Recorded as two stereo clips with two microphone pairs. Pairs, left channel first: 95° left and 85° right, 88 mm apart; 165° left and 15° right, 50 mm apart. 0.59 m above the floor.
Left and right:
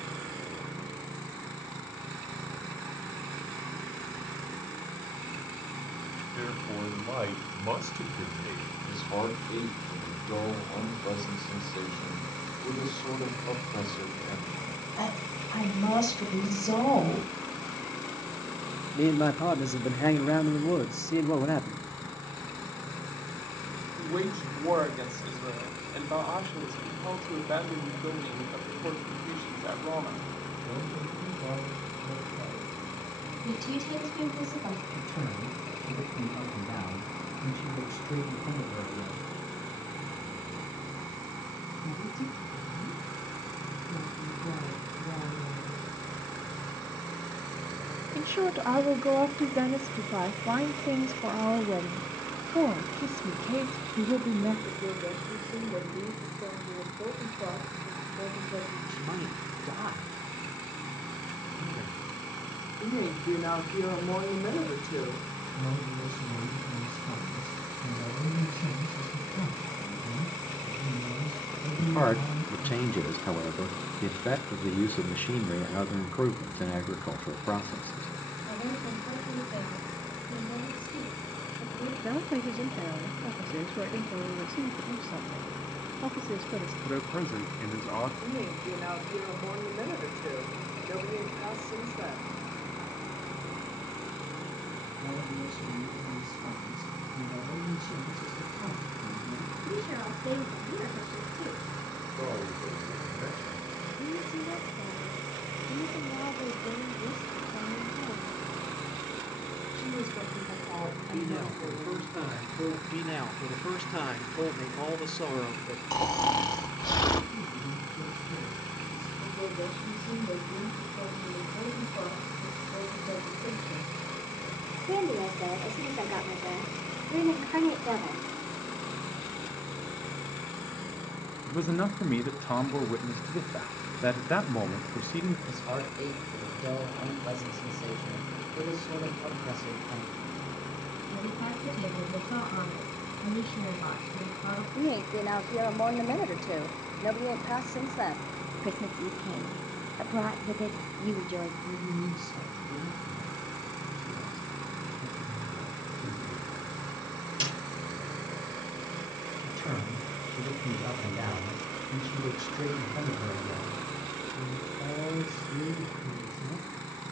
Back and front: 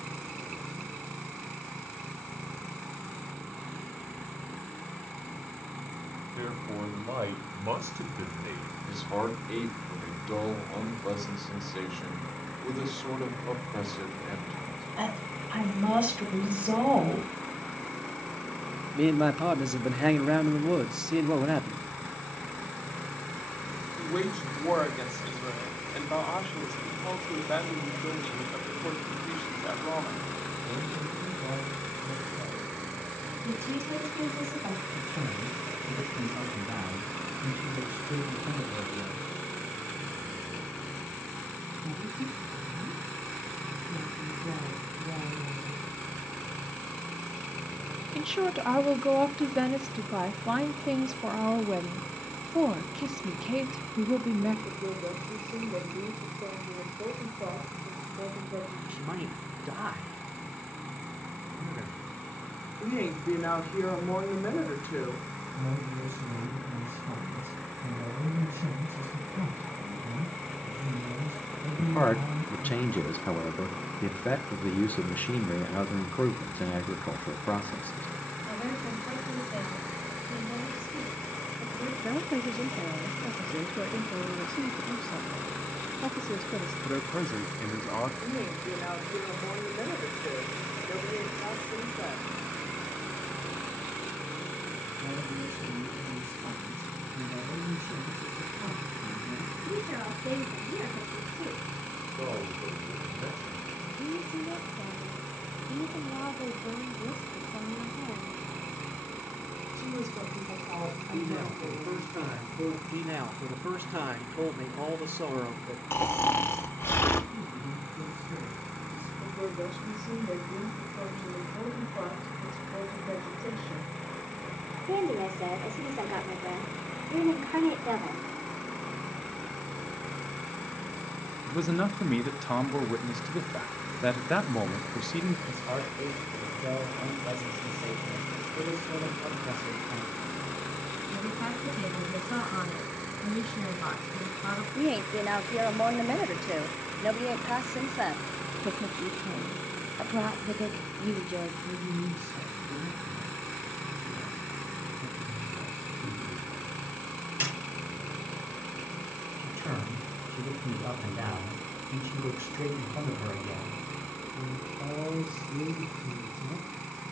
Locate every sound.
6.3 s a man speaking: 20° right, 2.5 m; by 8.8 s 55° right, 1.2 m
8.9 s a man speaking: 75° left, 2.5 m
15.0 s a woman speaking: 45° left, 5 m
18.9 s a man speaking: 55° left, 0.7 m
24.0 s a woman speaking: 115° right, 2.5 m
30.7 s a man speaking: 45° right, 8 m
33.4 s a woman speaking: 45° right, 5.5 m
34.9 s a man speaking: 35° left, 6 m
41.8 s a woman speaking: 50° left, 6.5 m
48.1 s a woman speaking: 85° right, 0.8 m
54.6 s a woman speaking: 15° right, 3 m
58.9 s a man speaking: 75° right, 1.2 m
62.8 s a woman speaking: 125° left, 2 m
65.6 s a man speaking: 30° left, 10 m
71.8 s a man speaking: 150° left, 0.8 m
78.5 s a woman speaking: 75° left, 4 m
82.0 s a woman speaking: 145° right, 0.7 m
86.8 s a man speaking: 140° left, 0.6 m
88.2 s a woman speaking: 140° right, 1.9 m
95.0 s a man speaking: 50° right, 8.5 m
99.6 s a woman speaking: 50° right, 9 m
102.2 s a man speaking: 30° right, 4.5 m
103.9 s a woman speaking: 120° left, 1.4 m
109.8 s a woman speaking: 10° right, 4.5 m
111.1 s a man speaking: 20° right, 2.5 m
112.9 s a man speaking: 15° left, 1.3 m
115.9 s snoring: 130° left, 1.1 m
117.3 s a man speaking: 35° left, 8 m
119.2 s a woman speaking: 70° left, 5 m
124.9 s a woman speaking: 40° right, 2.5 m
131.5 s a man speaking: 100° left, 0.9 m
135.5 s a man speaking: 40° right, 3 m
141.1 s a woman speaking: 85° left, 6.5 m
144.8 s a woman speaking: 60° left, 0.9 m
148.6 s a woman speaking: 35° right, 0.9 m
151.6 s a man speaking: 45° right, 7 m
157.4 s a snare drum: 65° right, 8 m
159.4 s a man speaking: 45° right, 3.5 m
164.3 s a woman speaking: 50° left, 2.5 m